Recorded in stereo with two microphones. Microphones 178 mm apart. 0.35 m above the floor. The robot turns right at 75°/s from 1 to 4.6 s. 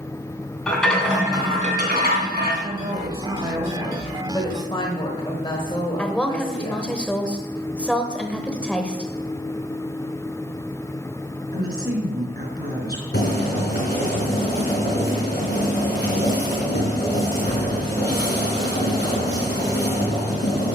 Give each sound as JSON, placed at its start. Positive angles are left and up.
{"t": 0.7, "sound": "a rattle", "azimuth_deg": 175, "distance_m": 2.5}
{"t": 2.6, "sound": "a woman speaking", "azimuth_deg": -100, "distance_m": 1.7}
{"t": 6.0, "sound": "a woman speaking", "side_deg": 5, "distance_m": 1.1}
{"t": 11.5, "sound": "a woman speaking", "side_deg": -65, "distance_m": 3.5}
{"t": 13.1, "sound": "boiling", "side_deg": 75, "distance_m": 4.5}